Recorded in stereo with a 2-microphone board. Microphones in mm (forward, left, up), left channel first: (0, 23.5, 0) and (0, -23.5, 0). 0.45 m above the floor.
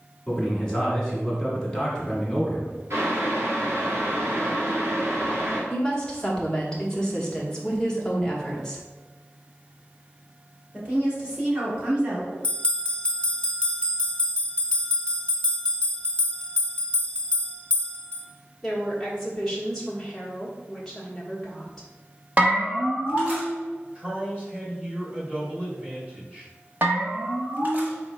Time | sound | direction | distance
0.3 | a man speaking | 15° left (ahead or behind) | 1.2 m
2.9 | boiling | 50° right (ahead or behind) | 1.5 m
5.7 | a woman speaking | 15° left (ahead or behind) | 1.0 m
10.7 | a woman speaking | 25° right (ahead or behind) | 1.8 m
12.4 | a bell | 25° left (ahead or behind) | 0.7 m
18.6 | a woman speaking | 5° left (ahead or behind) | 1.1 m
22.4 | a bell | 30° right (ahead or behind) | 1.5 m
23.9 | a man speaking | 25° right (ahead or behind) | 2.0 m
26.8 | a bell | 40° right (ahead or behind) | 1.0 m